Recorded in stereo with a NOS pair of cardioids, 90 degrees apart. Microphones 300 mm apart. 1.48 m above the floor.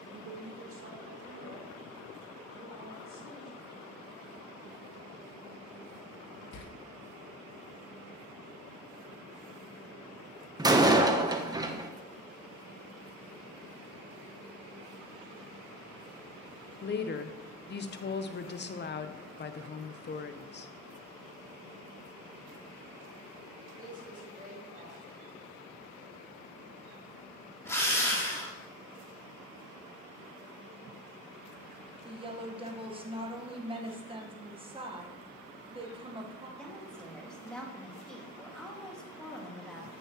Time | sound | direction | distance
0.1 | a woman speaking | 65° right | 1.5 m
6.5 | a door slam | 65° left | 1.2 m
10.6 | a door slam | 10° right | 0.8 m
16.8 | a woman speaking | 35° left | 0.8 m
23.8 | a woman speaking | 25° right | 3 m
27.6 | a drill | 10° left | 2 m
32.0 | a woman speaking | 15° right | 1.4 m
36.6 | a woman speaking | 5° left | 2 m